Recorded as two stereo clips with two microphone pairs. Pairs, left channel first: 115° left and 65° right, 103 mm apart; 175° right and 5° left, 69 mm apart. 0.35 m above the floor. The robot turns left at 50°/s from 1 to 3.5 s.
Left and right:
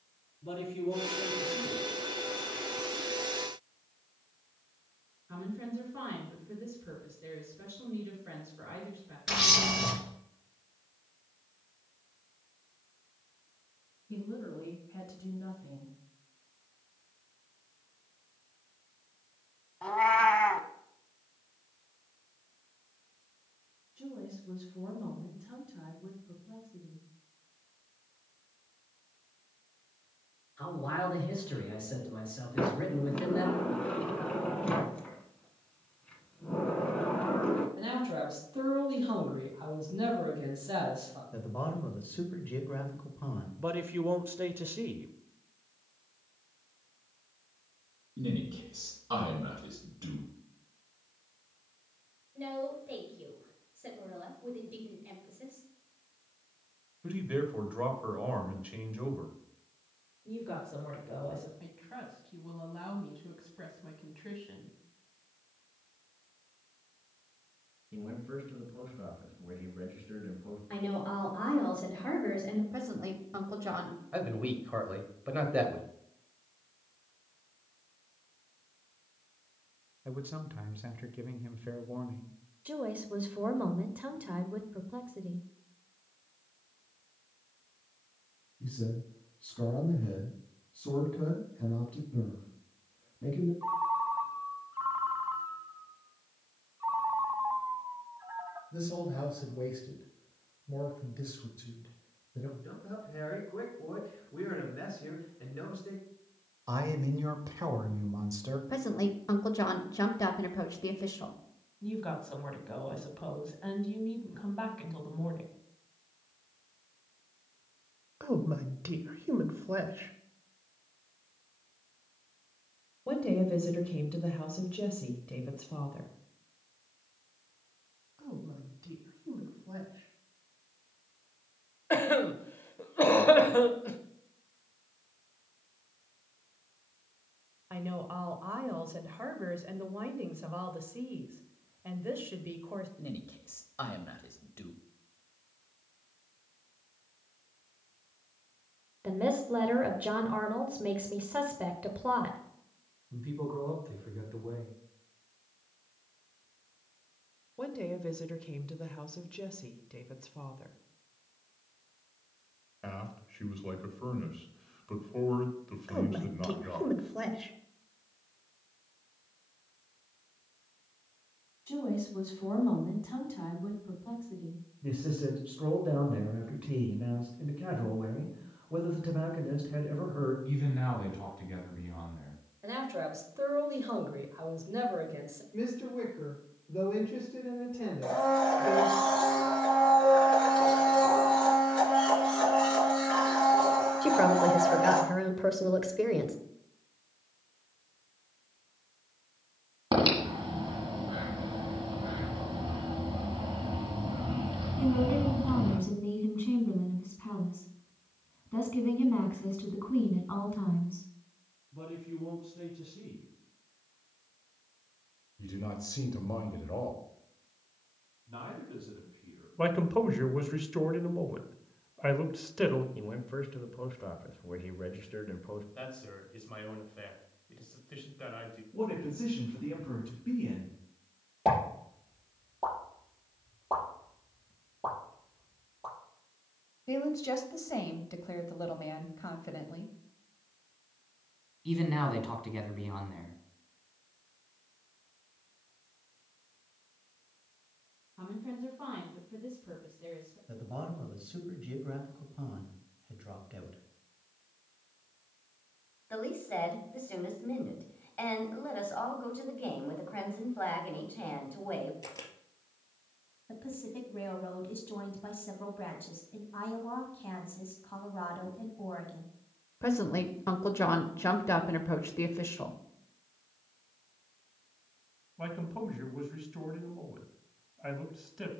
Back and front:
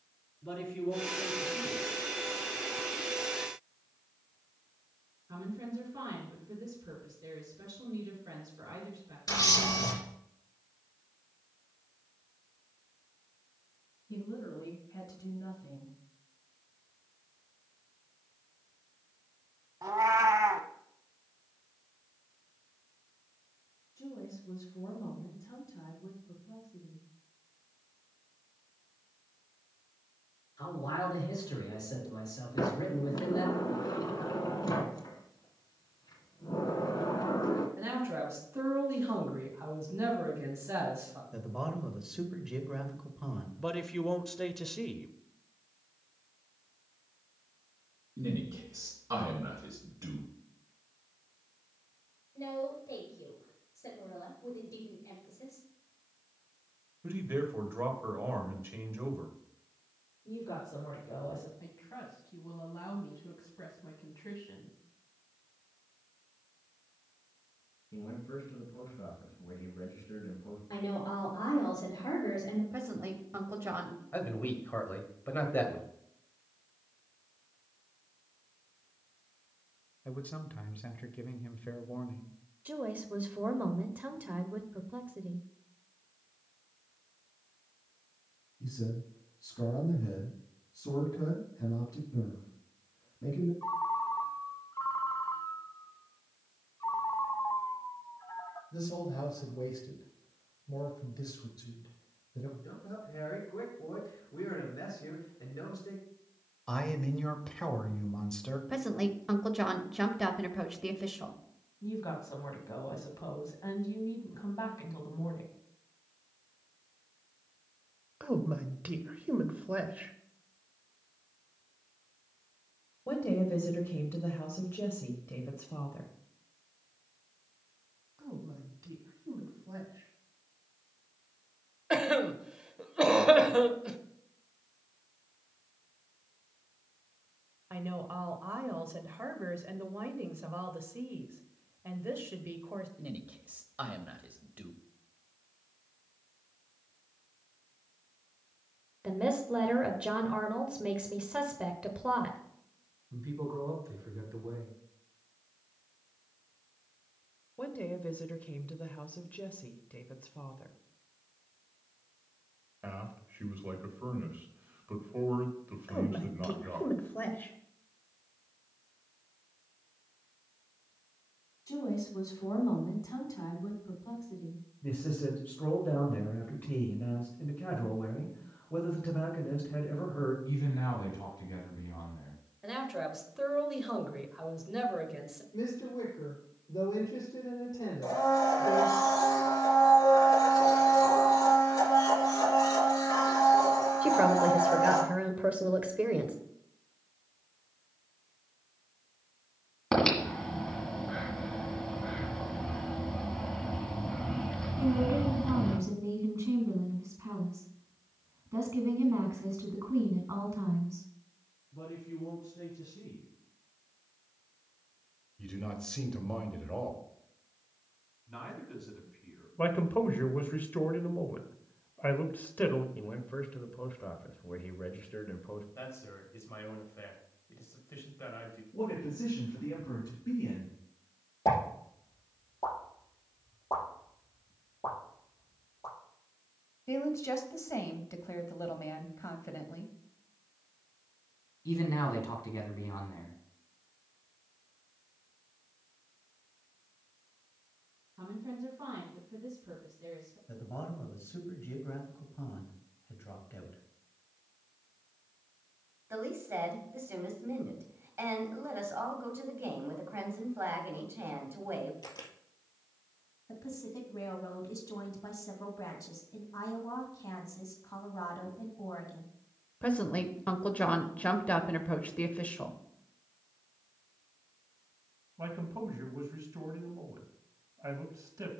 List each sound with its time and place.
0.4 s a man speaking: 105° left, 5 m; by 1.9 s 60° left, 5 m
5.3 s a woman speaking: straight ahead, 4.5 m
9.3 s a camera shutter: 150° right, 5 m
14.1 s a woman speaking: 175° left, 4 m
19.8 s a cat meowing: 40° left, 1.0 m
24.0 s a woman speaking: 145° right, 4.5 m
30.6 s a man speaking: 170° right, 5 m
32.6 s a sliding door: 170° right, 1.5 m
37.8 s a man speaking: 30° right, 3 m
41.3 s a man speaking: 75° left, 1.3 m
43.6 s a man speaking: 100° right, 0.8 m
48.2 s a man speaking: 15° right, 3.5 m
52.4 s a woman speaking: 145° right, 5 m
57.0 s a man speaking: 5° left, 1.6 m
60.2 s a woman speaking: 165° right, 5.5 m
61.6 s a woman speaking: 160° right, 1.8 m
67.9 s a man speaking: 145° right, 5.5 m
70.7 s a woman speaking: 170° right, 5 m
72.7 s a woman speaking: 20° right, 1.7 m
74.1 s a man speaking: 135° right, 1.6 m
80.0 s a man speaking: 130° right, 1.0 m
82.7 s a woman speaking: 5° right, 1.0 m
88.6 s a man speaking: 170° right, 3 m
93.6 s a ringtone: 135° right, 0.8 m
98.7 s a man speaking: straight behind, 4 m
102.6 s a man speaking: 175° right, 5 m
106.7 s a man speaking: 100° right, 1.1 m
108.7 s a woman speaking: 90° left, 1.1 m
111.8 s a woman speaking: 165° right, 2 m
118.2 s a woman speaking: 30° right, 0.9 m
123.1 s a woman speaking: straight behind, 1.2 m
128.2 s a woman speaking: 15° right, 2.5 m
131.9 s a cough: 75° left, 1.0 m
137.7 s a woman speaking: 10° right, 1.2 m
143.0 s a man speaking: 60° left, 1.1 m
149.0 s a woman speaking: 25° right, 1.0 m
153.1 s a man speaking: 5° right, 2.5 m
157.6 s a woman speaking: 175° left, 0.9 m
162.8 s a man speaking: 30° left, 1.7 m
165.9 s a woman speaking: 155° right, 1.2 m
171.7 s a woman speaking: straight behind, 3.5 m
174.8 s a man speaking: 135° right, 1.9 m
180.4 s a man speaking: 165° right, 5.5 m
182.6 s a man speaking: 70° right, 1.6 m
185.5 s a woman speaking: 170° right, 5.5 m
188.0 s a blender: 165° right, 5 m
194.0 s a woman speaking: 30° left, 1.0 m
199.9 s breathing: 95° right, 2.5 m
204.8 s a woman speaking: 40° left, 3 m
211.7 s a man speaking: 150° right, 2.5 m
215.4 s a man speaking: 110° left, 1.8 m
218.3 s a man speaking: 90° right, 2.5 m
219.6 s a man speaking: 160° right, 0.9 m
222.9 s a man speaking: 175° left, 0.9 m
225.8 s a man speaking: 170° right, 2.0 m
228.7 s a man speaking: 165° right, 3.5 m
231.4 s a pop: 150° right, 5 m
236.9 s a woman speaking: 160° left, 1.4 m
241.7 s a man speaking: 155° right, 2.5 m
248.2 s a woman speaking: 5° left, 3 m
250.5 s a man speaking: 145° right, 2.5 m
256.1 s a woman speaking: 50° left, 1.9 m
262.0 s a camera shutter: 170° left, 1.7 m
263.5 s a woman speaking: straight behind, 2 m
269.8 s a woman speaking: 140° left, 0.9 m
275.4 s a man speaking: 20° left, 1.9 m